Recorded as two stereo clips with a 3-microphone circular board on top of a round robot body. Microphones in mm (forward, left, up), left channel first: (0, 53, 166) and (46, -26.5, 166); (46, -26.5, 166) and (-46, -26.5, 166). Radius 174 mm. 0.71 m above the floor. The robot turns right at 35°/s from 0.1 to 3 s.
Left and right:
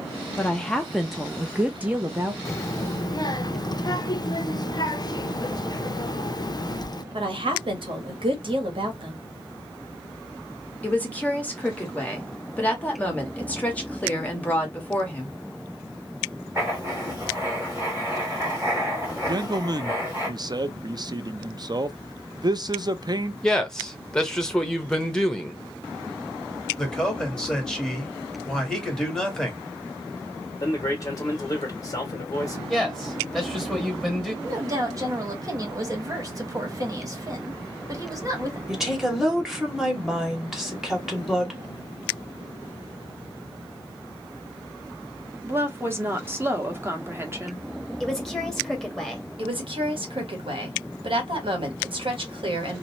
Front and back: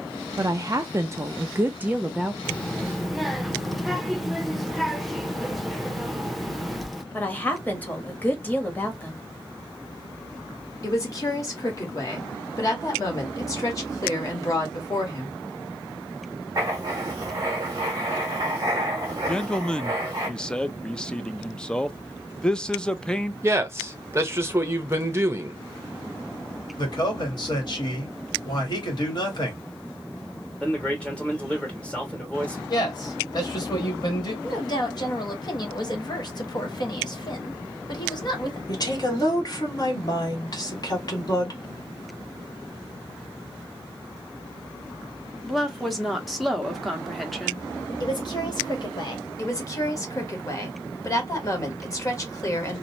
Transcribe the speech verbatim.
but I have been told a good deal about them. But I have been told a good deal about them. It was a curious, crooked way, but at that moment it stretched clear and broad before him. Gentlemen, he said, reseating himself, this is a pain. Yes, that's just what you've been doing. The Kohen, said she, why, he can do nothing. Then the great gentleman delivered himself in a voice. Yes, that's just what you've been doing. No doubt general opinion was adverse to poor Phineas Finn, but he was not with him. You take a load from my mind, said Captain Blood. Bluff was not slow of comprehension. It was a curious, crooked way. It was a curious, crooked way, but at that moment it stretched clear and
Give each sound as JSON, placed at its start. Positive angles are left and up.
{"t": 0.4, "sound": "a woman speaking", "azimuth_deg": -170, "distance_m": 0.7}
{"t": 2.5, "sound": "a child speaking", "azimuth_deg": 70, "distance_m": 0.8}
{"t": 7.1, "sound": "a woman speaking", "azimuth_deg": -70, "distance_m": 1.2}
{"t": 10.8, "sound": "a woman speaking", "azimuth_deg": 45, "distance_m": 1.3}
{"t": 16.6, "sound": "writing", "azimuth_deg": -130, "distance_m": 0.6}
{"t": 19.3, "sound": "a man speaking", "azimuth_deg": -80, "distance_m": 0.5}
{"t": 23.4, "sound": "a man speaking", "azimuth_deg": -165, "distance_m": 0.8}
{"t": 26.8, "sound": "a man speaking", "azimuth_deg": 35, "distance_m": 1.5}
{"t": 30.6, "sound": "a man speaking", "azimuth_deg": 75, "distance_m": 1.4}
{"t": 32.7, "sound": "a man speaking", "azimuth_deg": 35, "distance_m": 1.8}
{"t": 34.4, "sound": "a woman speaking", "azimuth_deg": -20, "distance_m": 1.4}
{"t": 38.7, "sound": "a woman speaking", "azimuth_deg": 25, "distance_m": 1.6}
{"t": 45.4, "sound": "a woman speaking", "azimuth_deg": -90, "distance_m": 1.1}
{"t": 48.0, "sound": "a woman speaking", "azimuth_deg": 35, "distance_m": 1.6}
{"t": 49.4, "sound": "a woman speaking", "azimuth_deg": -50, "distance_m": 1.4}